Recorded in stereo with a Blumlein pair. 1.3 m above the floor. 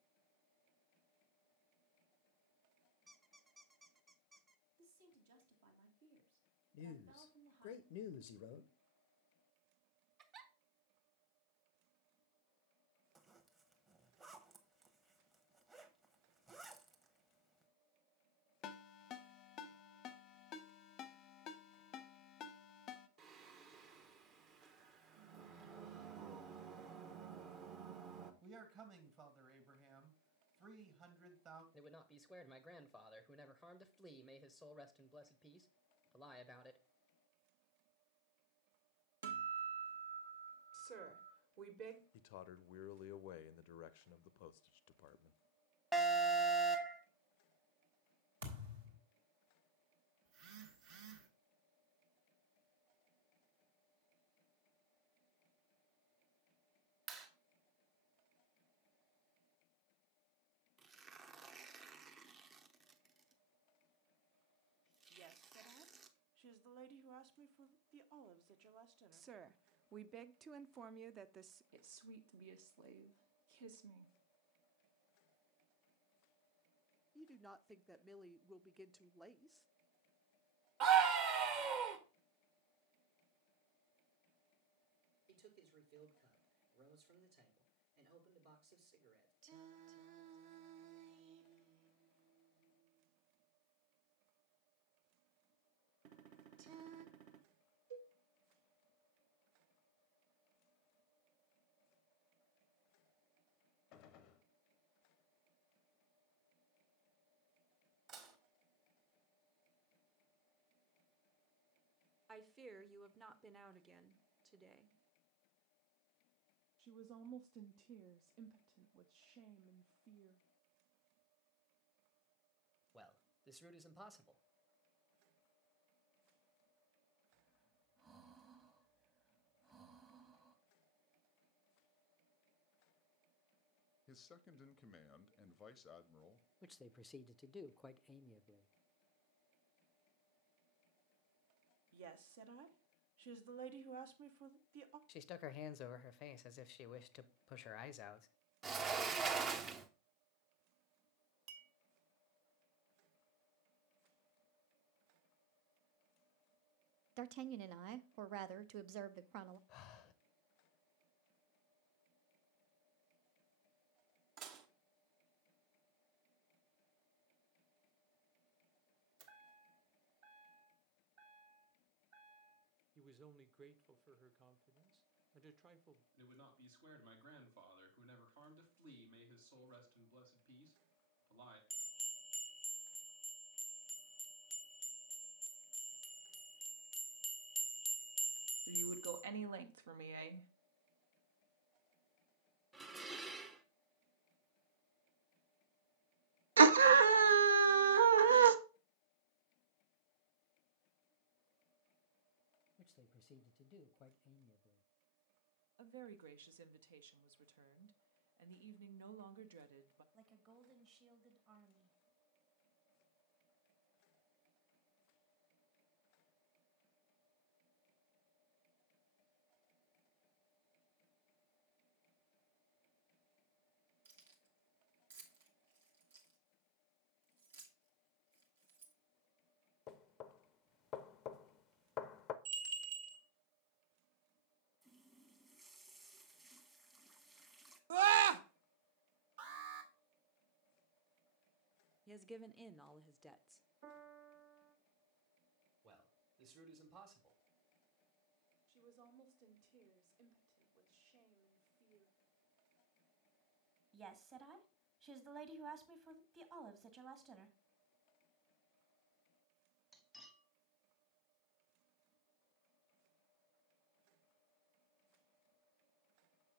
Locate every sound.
3.1 s a squeak: 10° right, 0.6 m
4.8 s a woman speaking: 60° right, 1.8 m
6.7 s a man speaking: 50° left, 0.5 m
10.2 s a giggle: 30° right, 1.0 m
13.2 s a zipper: 15° right, 1.1 m
18.6 s a ringtone: 30° left, 0.7 m
23.2 s singing: 30° right, 1.0 m
28.4 s a man speaking: 35° right, 1.8 m
31.7 s a man speaking: 5° right, 0.8 m
39.2 s a guitar: 65° right, 1.2 m
40.7 s a woman speaking: 35° right, 1.5 m
42.1 s a man speaking: 50° left, 0.5 m
45.9 s an alarm: 10° right, 1.0 m
48.4 s a thud: 70° right, 1.8 m
50.2 s a phone buzzing: 45° right, 1.2 m
57.1 s a clap: 30° right, 1.7 m
60.8 s tearing paper: 20° right, 0.7 m
65.1 s a woman speaking: 40° right, 0.9 m
69.1 s a woman speaking: 25° right, 0.6 m
71.7 s a woman speaking: 50° right, 1.1 m
77.2 s a woman speaking: 5° right, 0.5 m
80.8 s a scream: 40° right, 1.5 m
85.3 s a man speaking: 55° right, 1.6 m
89.4 s singing: 45° right, 0.7 m
96.0 s a gunshot: 45° right, 0.9 m
97.9 s a cowbell: 55° right, 1.3 m
103.9 s a gunshot: 40° left, 0.6 m
108.1 s dishes clattering: 35° right, 1.7 m
112.3 s a woman speaking: 20° right, 0.8 m
116.8 s a woman speaking: 35° right, 0.5 m
122.9 s a man speaking: 5° right, 0.8 m
127.3 s breathing: 20° right, 1.3 m
134.1 s a man speaking: 20° left, 0.6 m
136.6 s a man speaking: 10° left, 0.5 m
141.9 s a woman speaking: 55° right, 0.9 m
145.1 s a man speaking: 40° left, 0.6 m
148.6 s a sliding door: 20° right, 0.6 m
151.5 s a clink: 40° right, 0.6 m
157.2 s a woman speaking: 45° right, 0.5 m
159.7 s breathing: 40° left, 0.6 m
164.4 s dishes clattering: 40° right, 0.8 m
169.2 s a chime: 45° right, 1.2 m
172.9 s a man speaking: 25° right, 0.8 m
176.1 s a man speaking: 65° right, 1.9 m
181.7 s a bell: 5° left, 0.5 m
188.7 s a woman speaking: 65° right, 0.7 m
192.7 s dishes clattering: 15° right, 0.7 m
196.6 s a scream: 70° right, 0.6 m
202.8 s a man speaking: 35° left, 0.6 m
205.8 s a woman speaking: 60° right, 0.6 m
210.1 s a woman speaking: 35° right, 1.7 m
224.1 s keys jangling: 65° right, 1.2 m
229.9 s knocking: 30° left, 0.5 m
232.4 s a bell: 50° right, 1.1 m
234.8 s a running tap: 10° right, 1.1 m
237.9 s a scream: 55° right, 0.5 m
239.4 s an alarm: 65° right, 1.5 m
242.1 s a woman speaking: straight ahead, 0.6 m
243.8 s a piano: 55° right, 1.0 m
245.8 s a man speaking: 30° right, 1.5 m
248.7 s a woman speaking: 45° right, 1.5 m
253.9 s a woman speaking: 30° right, 1.8 m
259.9 s cutlery clinking: 5° right, 1.0 m